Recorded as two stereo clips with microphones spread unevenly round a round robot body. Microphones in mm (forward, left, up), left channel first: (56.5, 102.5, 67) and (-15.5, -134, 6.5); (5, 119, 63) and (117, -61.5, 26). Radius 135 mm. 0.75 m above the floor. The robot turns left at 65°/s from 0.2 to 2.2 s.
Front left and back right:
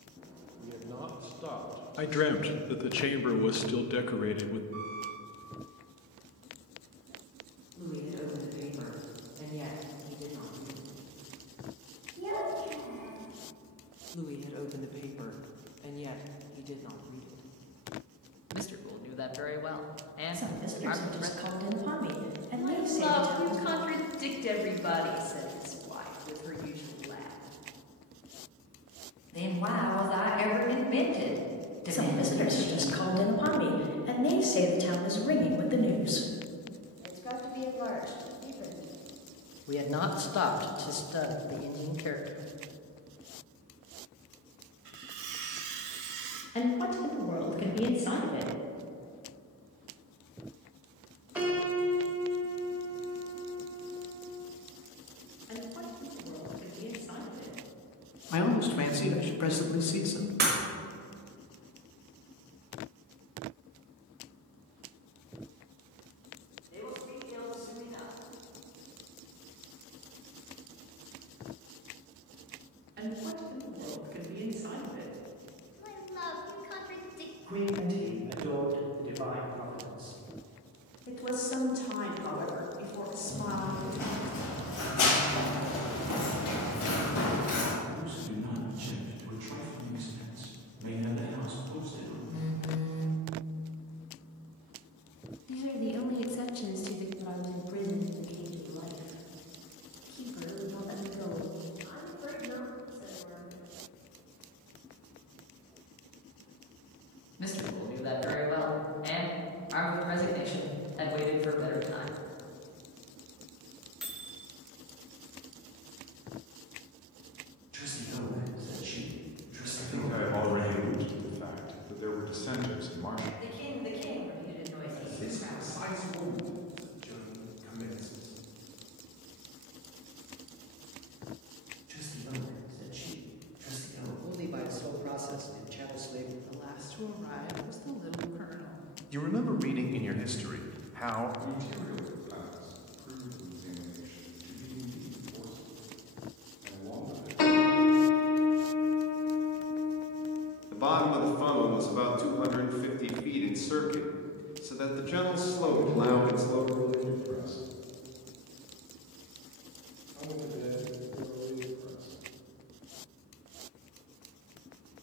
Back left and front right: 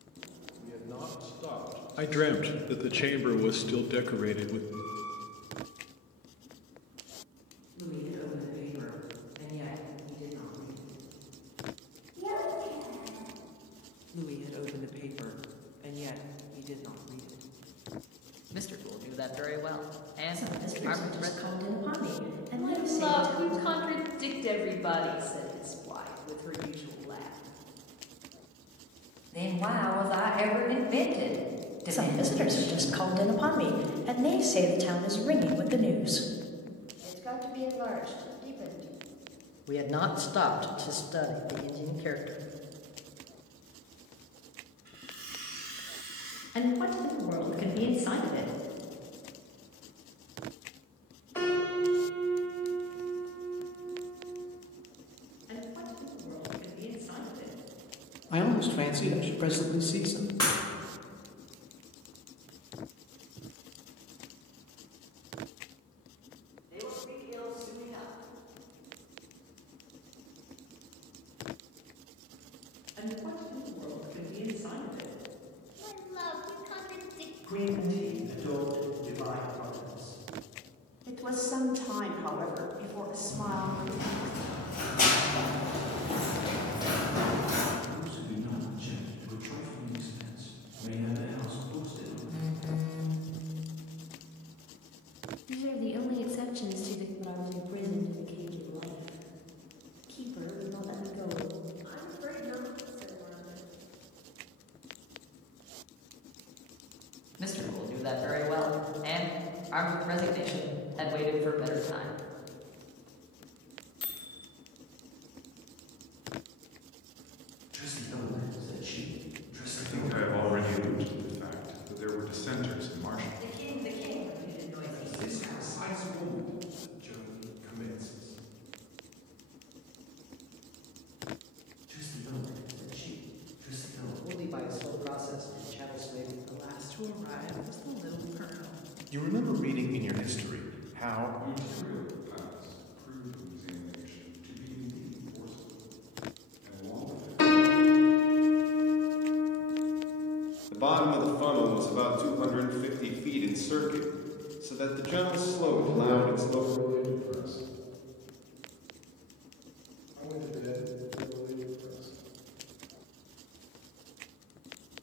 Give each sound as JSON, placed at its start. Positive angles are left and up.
{"t": 0.6, "sound": "a man speaking", "azimuth_deg": -125, "distance_m": 0.5}
{"t": 2.0, "sound": "a man speaking", "azimuth_deg": 110, "distance_m": 0.5}
{"t": 4.7, "sound": "a squeak", "azimuth_deg": 180, "distance_m": 1.7}
{"t": 7.8, "sound": "a woman speaking", "azimuth_deg": 165, "distance_m": 1.2}
{"t": 12.2, "sound": "a child speaking", "azimuth_deg": -170, "distance_m": 2.5}
{"t": 14.1, "sound": "a woman speaking", "azimuth_deg": 145, "distance_m": 0.5}
{"t": 18.5, "sound": "a man speaking", "azimuth_deg": 105, "distance_m": 0.5}
{"t": 20.3, "sound": "a woman speaking", "azimuth_deg": -70, "distance_m": 1.0}
{"t": 22.6, "sound": "a woman speaking", "azimuth_deg": 65, "distance_m": 0.9}
{"t": 29.3, "sound": "a woman speaking", "azimuth_deg": 35, "distance_m": 1.5}
{"t": 31.9, "sound": "a woman speaking", "azimuth_deg": 25, "distance_m": 1.2}
{"t": 37.0, "sound": "a woman speaking", "azimuth_deg": 15, "distance_m": 1.1}
{"t": 39.7, "sound": "a man speaking", "azimuth_deg": 100, "distance_m": 0.7}
{"t": 44.9, "sound": "cutlery clinking", "azimuth_deg": -110, "distance_m": 0.7}
{"t": 46.5, "sound": "a woman speaking", "azimuth_deg": 145, "distance_m": 0.7}
{"t": 51.4, "sound": "a piano", "azimuth_deg": -145, "distance_m": 1.1}
{"t": 55.5, "sound": "a woman speaking", "azimuth_deg": 105, "distance_m": 1.5}
{"t": 58.3, "sound": "a man speaking", "azimuth_deg": 55, "distance_m": 0.8}
{"t": 60.4, "sound": "breaking glass", "azimuth_deg": -165, "distance_m": 1.4}
{"t": 66.7, "sound": "a man speaking", "azimuth_deg": 75, "distance_m": 2.5}
{"t": 73.0, "sound": "a woman speaking", "azimuth_deg": -155, "distance_m": 1.4}
{"t": 75.8, "sound": "a woman speaking", "azimuth_deg": 75, "distance_m": 0.9}
{"t": 77.5, "sound": "a man speaking", "azimuth_deg": -170, "distance_m": 1.5}
{"t": 81.1, "sound": "a woman speaking", "azimuth_deg": 35, "distance_m": 1.6}
{"t": 83.3, "sound": "running footsteps", "azimuth_deg": 130, "distance_m": 1.3}
{"t": 87.9, "sound": "a man speaking", "azimuth_deg": -135, "distance_m": 2.5}
{"t": 92.3, "sound": "a phone buzzing", "azimuth_deg": 30, "distance_m": 1.2}
{"t": 95.5, "sound": "a woman speaking", "azimuth_deg": 105, "distance_m": 0.8}
{"t": 97.2, "sound": "a woman speaking", "azimuth_deg": 55, "distance_m": 1.3}
{"t": 101.8, "sound": "a woman speaking", "azimuth_deg": 75, "distance_m": 2.5}
{"t": 107.4, "sound": "a man speaking", "azimuth_deg": 30, "distance_m": 1.5}
{"t": 114.0, "sound": "a microwave", "azimuth_deg": -175, "distance_m": 0.5}
{"t": 117.7, "sound": "a man speaking", "azimuth_deg": -160, "distance_m": 2.5}
{"t": 119.8, "sound": "a man speaking", "azimuth_deg": 155, "distance_m": 0.9}
{"t": 123.4, "sound": "a woman speaking", "azimuth_deg": 110, "distance_m": 2.5}
{"t": 124.9, "sound": "a man speaking", "azimuth_deg": 110, "distance_m": 2.0}
{"t": 131.9, "sound": "a man speaking", "azimuth_deg": -165, "distance_m": 1.8}
{"t": 134.2, "sound": "a man speaking", "azimuth_deg": -135, "distance_m": 0.9}
{"t": 136.4, "sound": "a woman speaking", "azimuth_deg": 110, "distance_m": 0.9}
{"t": 139.1, "sound": "a man speaking", "azimuth_deg": -25, "distance_m": 0.8}
{"t": 141.4, "sound": "a man speaking", "azimuth_deg": 180, "distance_m": 1.6}
{"t": 147.4, "sound": "a piano", "azimuth_deg": 85, "distance_m": 0.8}
{"t": 150.7, "sound": "a man speaking", "azimuth_deg": 65, "distance_m": 0.8}
{"t": 155.6, "sound": "a man speaking", "azimuth_deg": 90, "distance_m": 2.5}
{"t": 160.2, "sound": "a man speaking", "azimuth_deg": 170, "distance_m": 1.8}